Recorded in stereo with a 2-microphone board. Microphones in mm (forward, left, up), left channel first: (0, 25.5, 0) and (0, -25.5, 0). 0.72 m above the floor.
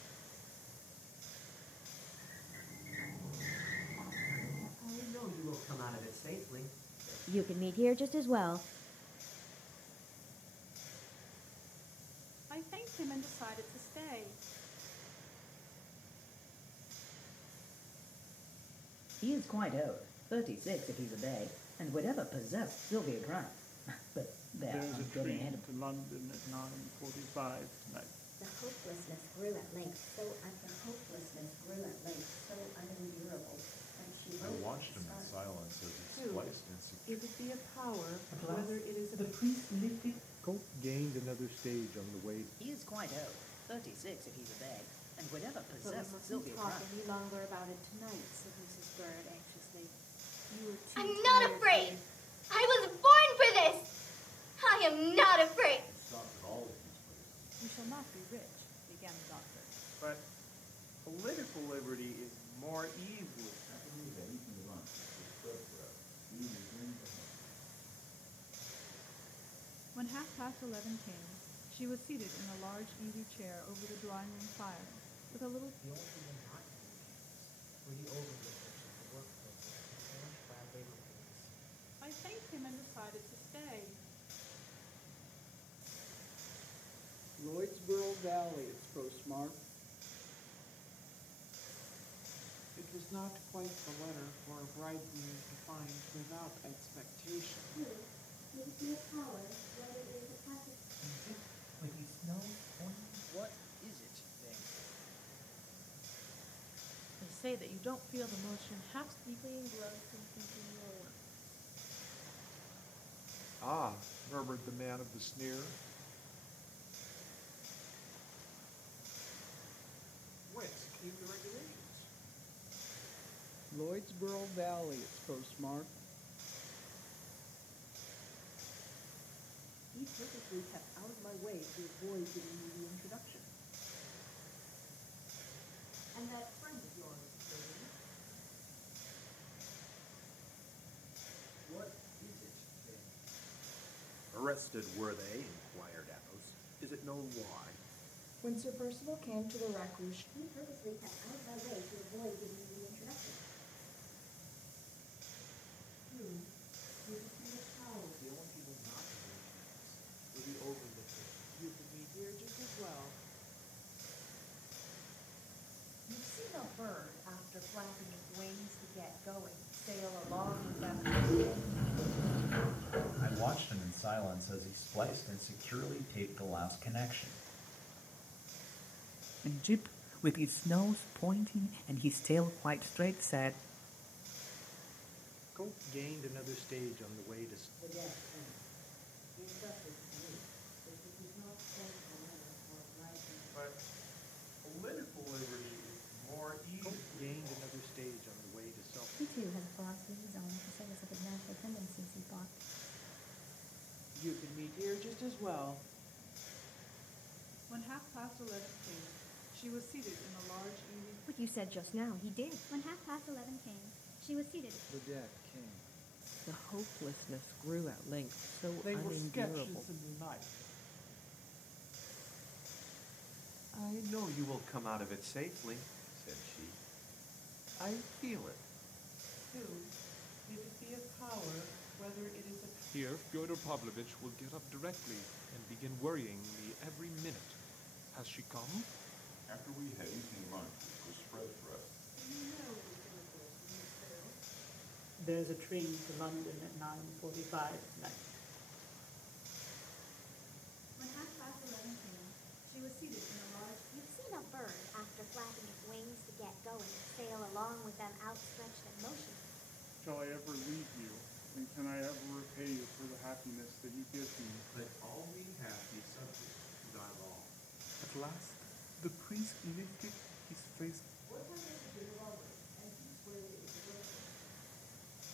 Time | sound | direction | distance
2.2 | a squeak | 75° left (ahead or behind) | 7 m
4.8 | a man speaking | 75° left (ahead or behind) | 6 m
7.3 | a woman speaking | 30° right (ahead or behind) | 0.6 m
12.5 | a woman speaking | 50° right (ahead or behind) | 1.4 m
19.2 | a man speaking | 25° left (ahead or behind) | 1.2 m
24.6 | a woman speaking | 35° right (ahead or behind) | 1.4 m
28.4 | a woman speaking | 45° left (ahead or behind) | 2.5 m
30.6 | a woman speaking | 60° left (ahead or behind) | 5 m
34.4 | a man speaking | 55° left (ahead or behind) | 1.8 m
36.2 | a woman speaking | 70° left (ahead or behind) | 1.7 m
38.3 | a man speaking | 80° left | 3 m
40.4 | a man speaking | 40° right (ahead or behind) | 0.6 m
42.6 | a man speaking | 5° left (ahead or behind) | 1.6 m
45.8 | a woman speaking | 60° right (ahead or behind) | 1.9 m
51.0 | a shout | 10° left (ahead or behind) | 2.5 m
55.9 | a man speaking | 55° left (ahead or behind) | 6 m
57.6 | a woman speaking | 40° right (ahead or behind) | 1.0 m
60.0 | a man speaking | 50° left (ahead or behind) | 1.6 m
63.7 | a man speaking | 75° left (ahead or behind) | 7 m
70.0 | a woman speaking | 25° left (ahead or behind) | 0.8 m
75.8 | a man speaking | 50° left (ahead or behind) | 3 m
82.0 | a woman speaking | 40° right (ahead or behind) | 2 m
87.4 | a woman speaking | 35° right (ahead or behind) | 1.9 m
92.8 | a woman speaking | 20° left (ahead or behind) | 1.7 m
97.8 | a woman speaking | 85° left | 8 m
101.0 | a man speaking | 75° right (ahead or behind) | 3 m
103.3 | a man speaking | centre (ahead or behind) | 1.1 m
107.2 | a woman speaking | 10° right (ahead or behind) | 1.1 m
109.2 | a woman speaking | 40° right (ahead or behind) | 1.3 m
113.6 | a man speaking | 25° left (ahead or behind) | 1.3 m
120.5 | a man speaking | 70° left (ahead or behind) | 2.5 m
123.7 | a woman speaking | 20° left (ahead or behind) | 0.5 m
129.9 | a woman speaking | 60° left (ahead or behind) | 1.4 m
136.1 | a woman speaking | 85° left | 5 m
141.6 | a man speaking | 75° left (ahead or behind) | 6.5 m
144.3 | a man speaking | 50° right (ahead or behind) | 1.0 m
148.4 | a woman speaking | 10° left (ahead or behind) | 2.0 m
150.3 | a woman speaking | 85° left | 9 m
156.1 | a woman speaking | 65° left (ahead or behind) | 7.5 m
158.2 | a man speaking | 65° left (ahead or behind) | 2.5 m
161.5 | a woman speaking | centre (ahead or behind) | 1.8 m
166.1 | a woman speaking | 25° right (ahead or behind) | 2.5 m
170.2 | a sliding door | 30° left (ahead or behind) | 3 m
173.2 | a man speaking | 45° left (ahead or behind) | 4 m
179.4 | a man speaking | 45° left (ahead or behind) | 0.6 m
185.6 | a man speaking | 15° right (ahead or behind) | 1.2 m
187.8 | a man speaking | 40° left (ahead or behind) | 3 m
191.0 | a woman speaking | 80° left | 10 m
193.5 | a man speaking | 70° left (ahead or behind) | 4 m
196.8 | a man speaking | 25° left (ahead or behind) | 1.7 m
199.2 | a woman speaking | 45° left (ahead or behind) | 1.5 m
204.2 | a woman speaking | 20° right (ahead or behind) | 2 m
207.7 | a woman speaking | 10° right (ahead or behind) | 1.5 m
211.3 | a woman speaking | 35° left (ahead or behind) | 1.0 m
212.7 | a woman speaking | 20° right (ahead or behind) | 1.0 m
214.9 | a man speaking | 20° right (ahead or behind) | 0.9 m
216.5 | a woman speaking | 35° left (ahead or behind) | 0.5 m
218.8 | a man speaking | 50° left (ahead or behind) | 1.5 m
223.7 | a man speaking | centre (ahead or behind) | 1.3 m
229.5 | a woman speaking | 5° left (ahead or behind) | 4 m
232.9 | a man speaking | 15° right (ahead or behind) | 0.7 m
239.5 | a man speaking | 50° left (ahead or behind) | 4 m
242.2 | a woman speaking | 45° left (ahead or behind) | 5 m
245.2 | a woman speaking | 50° right (ahead or behind) | 2 m
251.0 | a woman speaking | 75° left (ahead or behind) | 7.5 m
253.9 | a woman speaking | 15° left (ahead or behind) | 2 m
260.0 | a man speaking | 30° right (ahead or behind) | 1.4 m
264.7 | a man speaking | 75° left (ahead or behind) | 9 m
268.0 | a man speaking | 60° left (ahead or behind) | 1.0 m
271.3 | a woman speaking | 80° left | 6.5 m